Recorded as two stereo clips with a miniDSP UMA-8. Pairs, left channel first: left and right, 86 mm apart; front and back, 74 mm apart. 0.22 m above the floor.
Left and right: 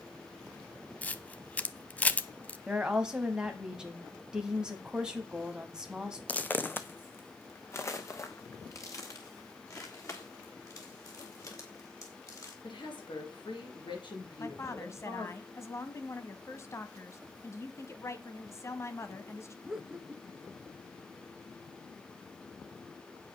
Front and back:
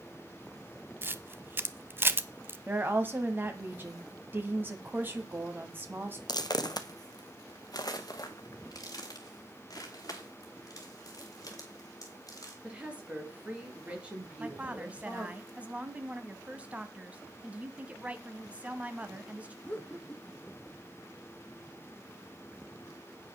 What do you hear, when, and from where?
1.0 s a camera shutter: 150° left, 0.7 m
2.7 s a woman speaking: 160° right, 1.1 m
6.3 s footsteps: 15° left, 0.7 m; by 12.5 s 40° left, 4.5 m
12.6 s a woman speaking: 110° left, 3.5 m
14.4 s a woman speaking: 120° left, 1.2 m
19.6 s laughter: 10° right, 1.0 m